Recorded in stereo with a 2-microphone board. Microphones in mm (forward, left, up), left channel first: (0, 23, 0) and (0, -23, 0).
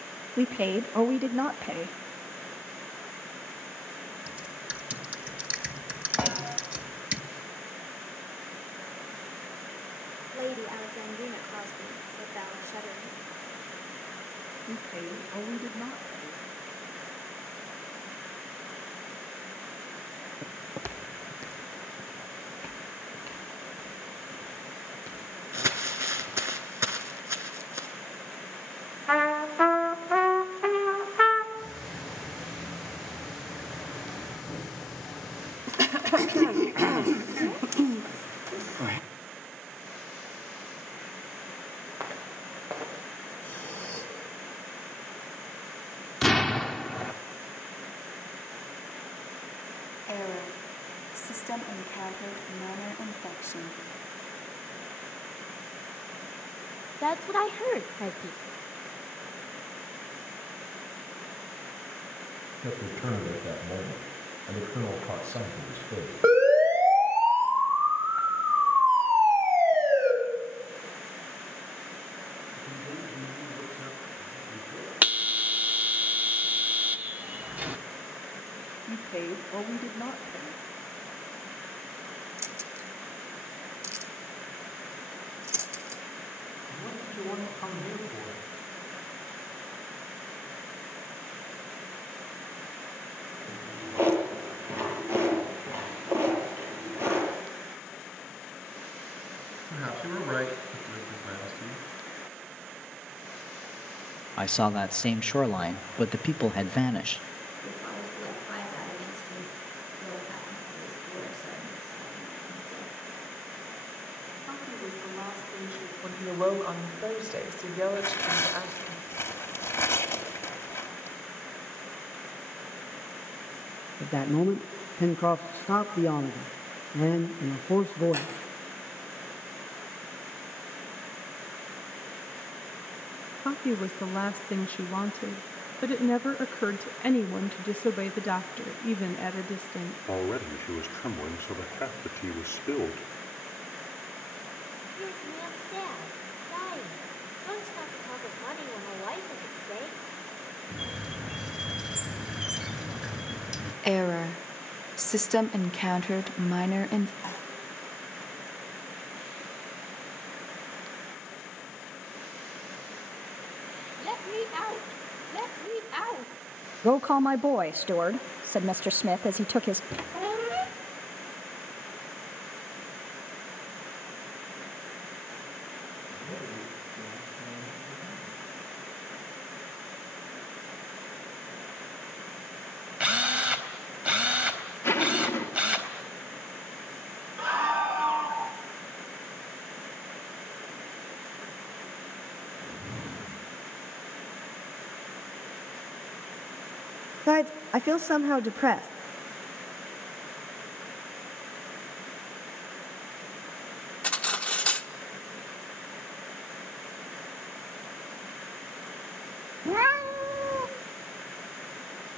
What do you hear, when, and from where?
0.4 s a woman speaking: 40° right (ahead or behind), 1.1 m
4.3 s typing on a keyboard: 30° right (ahead or behind), 2 m
6.2 s a thud: 25° right (ahead or behind), 1.7 m
10.3 s a woman speaking: 75° right (ahead or behind), 2 m
14.7 s a woman speaking: 25° right (ahead or behind), 1.6 m
20.4 s footsteps: 55° right (ahead or behind), 1.5 m; by 26.5 s 75° right (ahead or behind), 10 m
25.5 s crumpling: 80° right, 2.5 m
29.1 s a trumpet: 5° right (ahead or behind), 1.6 m
31.6 s ticking: 5° left (ahead or behind), 9.5 m
35.7 s throat clearing: 75° right (ahead or behind), 0.8 m
42.0 s footsteps: 80° right, 4.5 m
43.4 s breathing: 30° left (ahead or behind), 4 m
46.2 s an explosion: 5° left (ahead or behind), 1.6 m
50.1 s a woman speaking: 65° left (ahead or behind), 2.0 m
57.0 s a woman speaking: 25° left (ahead or behind), 0.5 m
62.6 s a man speaking: 75° right (ahead or behind), 3.5 m
66.2 s a siren: 65° right (ahead or behind), 6 m; by 70.1 s 80° right, 7.5 m
72.6 s a man speaking: 40° right (ahead or behind), 9 m
75.0 s a bell: 40° right (ahead or behind), 0.9 m
78.9 s a woman speaking: 55° left (ahead or behind), 1.7 m
82.4 s keys jangling: 80° right, 1.5 m
86.7 s a man speaking: 45° left (ahead or behind), 5.5 m
93.5 s a drawer: 55° right (ahead or behind), 9 m
99.7 s a man speaking: 30° right (ahead or behind), 4.5 m
104.4 s a man speaking: 20° left (ahead or behind), 0.9 m
107.6 s a woman speaking: 10° left (ahead or behind), 9.5 m
114.5 s a woman speaking: 45° right (ahead or behind), 5.5 m
116.0 s a woman speaking: 30° right (ahead or behind), 3 m
118.0 s tearing paper: 65° left (ahead or behind), 2 m
124.0 s a man speaking: 45° left (ahead or behind), 0.7 m
128.1 s keys jangling: 70° right (ahead or behind), 3.5 m
133.4 s a woman speaking: 35° left (ahead or behind), 0.8 m
140.1 s a man speaking: 70° left (ahead or behind), 1.6 m
145.0 s a woman speaking: 20° left (ahead or behind), 2.5 m
150.7 s a squeak: 20° right (ahead or behind), 2.5 m
153.8 s a woman speaking: 5° left (ahead or behind), 0.5 m
157.2 s a snare drum: 60° left (ahead or behind), 5 m
164.0 s a woman speaking: 5° right (ahead or behind), 2 m
166.8 s a woman speaking: 45° right (ahead or behind), 0.5 m
169.9 s a squeak: 35° right (ahead or behind), 0.5 m
176.1 s a man speaking: 25° left (ahead or behind), 6.5 m
183.0 s a drill: 25° right (ahead or behind), 3.5 m
184.8 s a zipper: 65° left (ahead or behind), 1.6 m
187.4 s a scream: 60° right (ahead or behind), 7.5 m
192.6 s a whoosh: 30° right (ahead or behind), 1.5 m
197.3 s a woman speaking: 55° right (ahead or behind), 0.8 m
204.0 s cutlery clinking: 30° left (ahead or behind), 1.0 m
209.7 s a cat meowing: 90° right, 0.7 m